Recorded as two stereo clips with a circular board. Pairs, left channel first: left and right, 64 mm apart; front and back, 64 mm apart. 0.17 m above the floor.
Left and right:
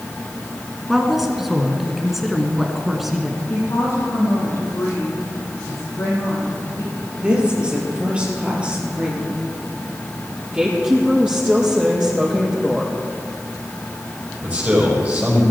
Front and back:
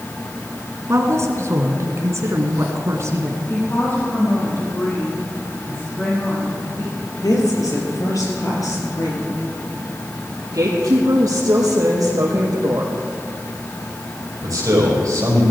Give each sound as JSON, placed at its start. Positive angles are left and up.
{"t": 0.9, "sound": "a woman speaking", "azimuth_deg": -175, "distance_m": 2.0}
{"t": 3.5, "sound": "a woman speaking", "azimuth_deg": 50, "distance_m": 5.5}
{"t": 7.2, "sound": "a woman speaking", "azimuth_deg": -20, "distance_m": 4.5}
{"t": 10.5, "sound": "a woman speaking", "azimuth_deg": -165, "distance_m": 5.5}
{"t": 14.4, "sound": "a man speaking", "azimuth_deg": -160, "distance_m": 5.5}